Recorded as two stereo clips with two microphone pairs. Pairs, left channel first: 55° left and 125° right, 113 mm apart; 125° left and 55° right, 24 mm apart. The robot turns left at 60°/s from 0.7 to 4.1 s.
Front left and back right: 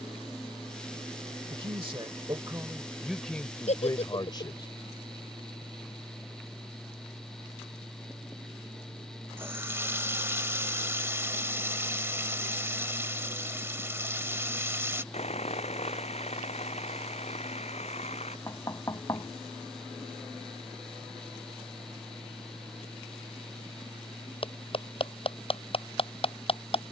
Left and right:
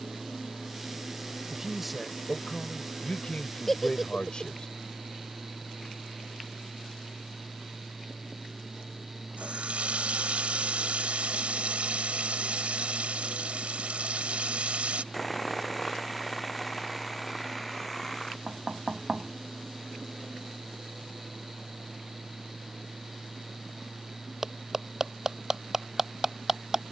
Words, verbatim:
He said, O'Connor, you came through great hardship.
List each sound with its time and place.
1.5 s a man speaking: 115° right; by 4.7 s 85° left
3.7 s a giggle: 50° left; by 4.5 s 20° left
9.4 s a running tap: 60° right
15.1 s sawing: 40° left
18.5 s knocking: straight ahead
24.4 s cutlery clinking: 20° left